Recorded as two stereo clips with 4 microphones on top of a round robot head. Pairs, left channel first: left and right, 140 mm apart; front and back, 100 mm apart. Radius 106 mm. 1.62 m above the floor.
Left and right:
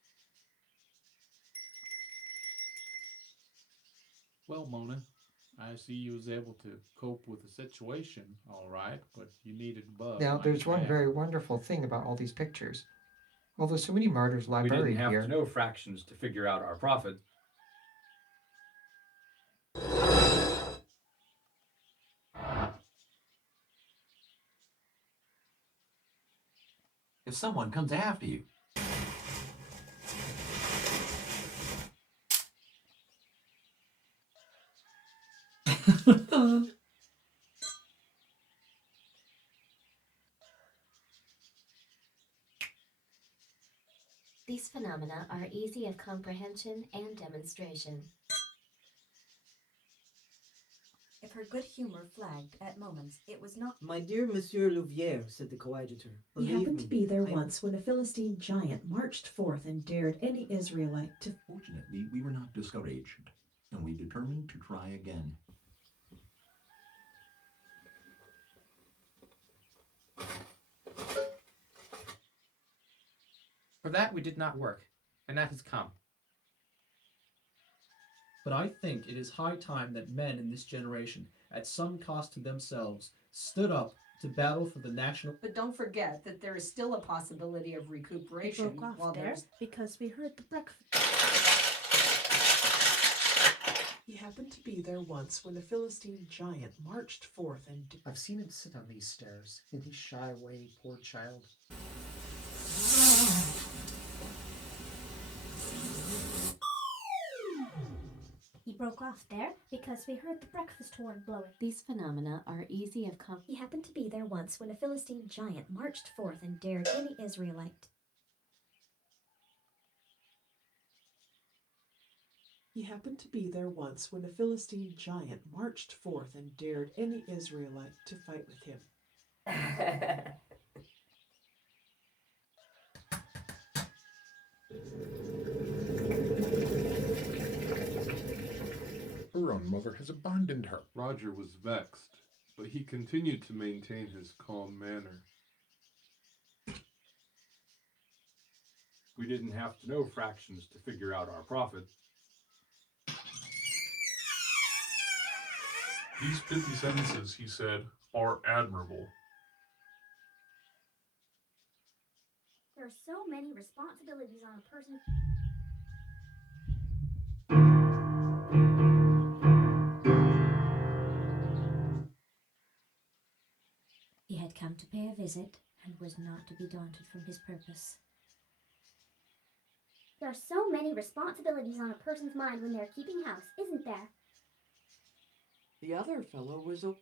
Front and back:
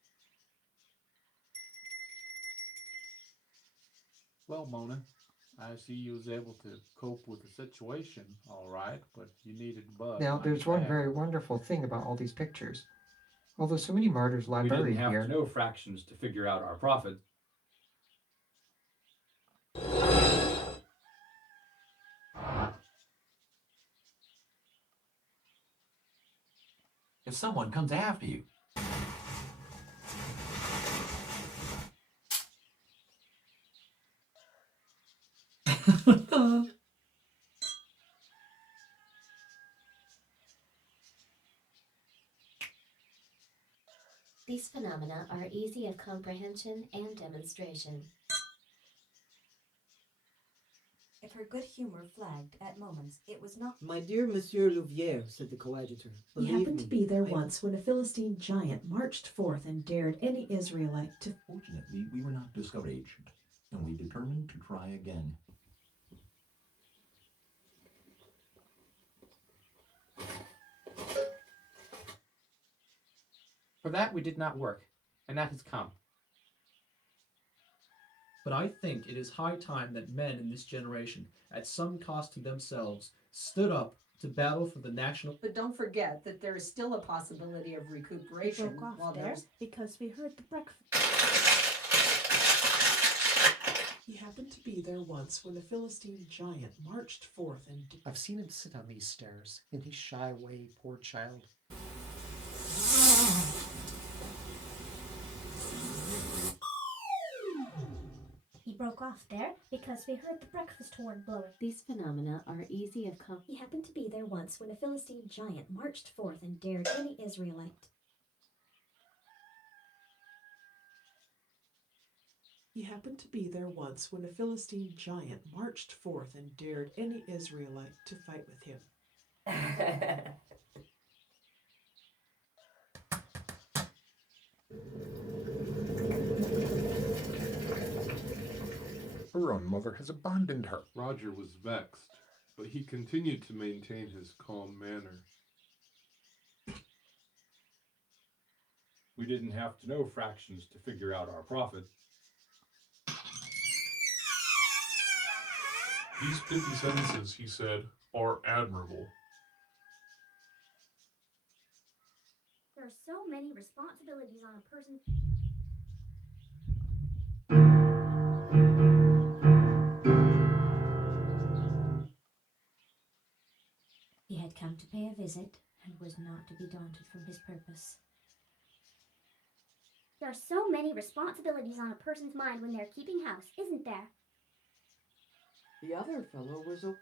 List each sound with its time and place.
1.5 s a bell: 170° right, 1.9 m
4.5 s a man speaking: 65° right, 0.6 m
10.2 s a man speaking: 100° right, 0.9 m
14.6 s a man speaking: 140° right, 1.1 m
19.8 s a whoosh: 25° left, 0.6 m
22.3 s a whoosh: 175° right, 2.5 m
27.3 s a man speaking: 160° right, 1.5 m
28.8 s tearing paper: 55° right, 0.9 m
32.3 s a camera shutter: 55° right, 0.7 m
35.7 s a giggle: 145° right, 0.7 m
37.6 s a clink: 175° left, 2.0 m
42.6 s a finger snap: 100° right, 0.8 m
44.5 s a woman speaking: straight behind, 2.5 m
48.3 s a clink: 135° left, 0.9 m
51.2 s a woman speaking: 145° right, 2.0 m
53.8 s a man speaking: 175° right, 1.6 m
56.4 s a woman speaking: 165° right, 1.5 m
61.5 s a man speaking: 135° right, 1.6 m
65.5 s cutlery clinking: 170° right, 1.2 m
71.2 s a cowbell: 175° right, 1.0 m
73.8 s a man speaking: 90° right, 0.8 m
78.5 s a man speaking: 50° left, 0.8 m
85.4 s a woman speaking: 155° right, 2.5 m
88.4 s a woman speaking: 115° right, 0.5 m
90.9 s chewing: 155° left, 1.6 m
94.1 s a woman speaking: 170° right, 2.5 m
98.0 s a man speaking: 155° left, 0.8 m
101.7 s a zipper: 170° right, 1.0 m
106.6 s crushing: 5° left, 1.5 m
108.7 s a woman speaking: 170° left, 1.4 m
111.6 s a woman speaking: 30° right, 0.9 m
113.5 s a woman speaking: 10° right, 0.7 m
116.8 s a cowbell: 60° left, 0.8 m
122.8 s a woman speaking: 160° right, 0.8 m
129.5 s laughter: 175° right, 1.4 m
132.9 s a zipper: 125° left, 0.5 m
134.7 s boiling: 150° right, 2.5 m
139.3 s a man speaking: 65° left, 0.5 m
140.9 s a man speaking: 55° right, 0.5 m
146.7 s a splash: 110° right, 1.0 m
149.2 s a man speaking: 175° left, 1.8 m
153.1 s a squeak: 135° left, 0.8 m
156.2 s a man speaking: 170° right, 2.0 m
162.8 s a woman speaking: 160° right, 1.9 m
165.1 s an explosion: 175° left, 2.5 m
167.5 s a piano: 150° right, 2.5 m
174.3 s a woman speaking: 65° right, 1.2 m
180.2 s a woman speaking: 165° right, 0.6 m
185.8 s a woman speaking: 55° right, 0.7 m